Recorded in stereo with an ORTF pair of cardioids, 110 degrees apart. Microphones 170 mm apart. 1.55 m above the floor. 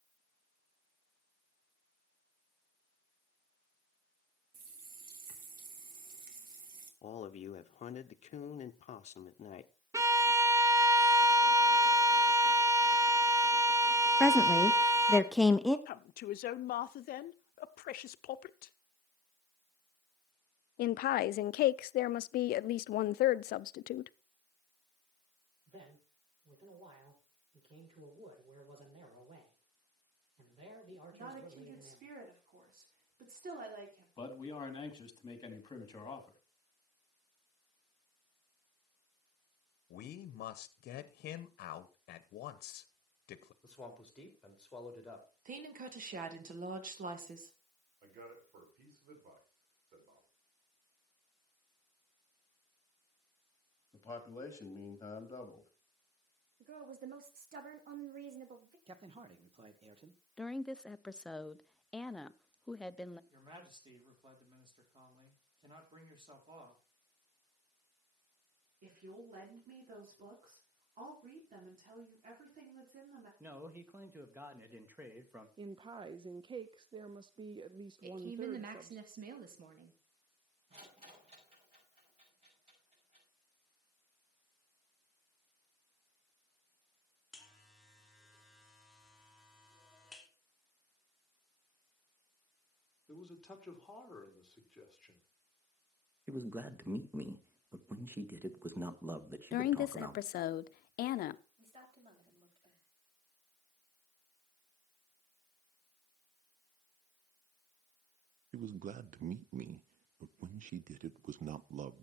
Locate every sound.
4.5 s a running tap: 55° right, 2.5 m
7.0 s a man speaking: 45° left, 0.9 m
9.9 s a violin: 20° right, 0.9 m
14.2 s a woman speaking: straight ahead, 0.6 m
15.9 s a woman speaking: 65° left, 0.7 m
20.8 s a woman speaking: 60° left, 0.5 m
25.7 s a man speaking: 35° right, 7 m
31.1 s a woman speaking: 55° right, 4.5 m
34.2 s a man speaking: 25° left, 3 m
39.9 s a man speaking: 65° left, 1.0 m
43.6 s a man speaking: 5° left, 5 m
45.5 s a woman speaking: 50° right, 2.5 m
48.0 s a man speaking: 65° right, 5 m
53.9 s a man speaking: 20° left, 3 m
56.6 s a woman speaking: 60° right, 3 m
58.9 s a man speaking: 35° right, 1.6 m
60.4 s a woman speaking: 5° left, 0.7 m
63.3 s a man speaking: 30° right, 4 m
68.8 s a woman speaking: 55° right, 4.5 m
73.4 s a man speaking: 10° right, 1.5 m
75.6 s a woman speaking: 30° right, 0.7 m
78.0 s a woman speaking: 55° right, 2 m
80.7 s a rattle: 35° right, 7.5 m
87.3 s a buzzer: straight ahead, 3.5 m
93.1 s a man speaking: 5° left, 3.5 m
96.3 s a man speaking: 15° right, 1.3 m
99.5 s a woman speaking: 65° left, 0.7 m
101.6 s a woman speaking: 35° right, 8 m
108.5 s a man speaking: 50° right, 0.6 m